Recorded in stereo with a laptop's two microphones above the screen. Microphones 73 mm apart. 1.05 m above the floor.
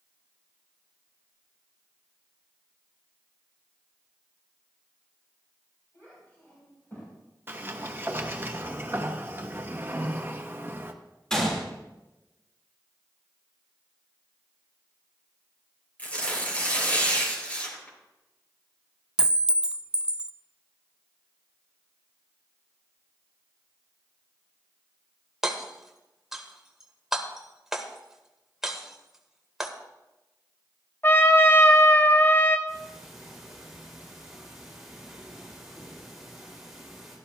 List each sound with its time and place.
5.9 s a child speaking: 30° left (ahead or behind), 4.5 m
7.5 s a sliding door: 30° right (ahead or behind), 1.1 m
11.3 s a gunshot: 10° left (ahead or behind), 2 m
16.0 s tearing paper: 20° left (ahead or behind), 3.5 m
19.2 s a clink: 10° right (ahead or behind), 0.5 m
25.4 s hammering: 5° right (ahead or behind), 1.7 m
31.0 s a trumpet: 30° left (ahead or behind), 1.2 m
32.7 s ticking: 5° right (ahead or behind), 3 m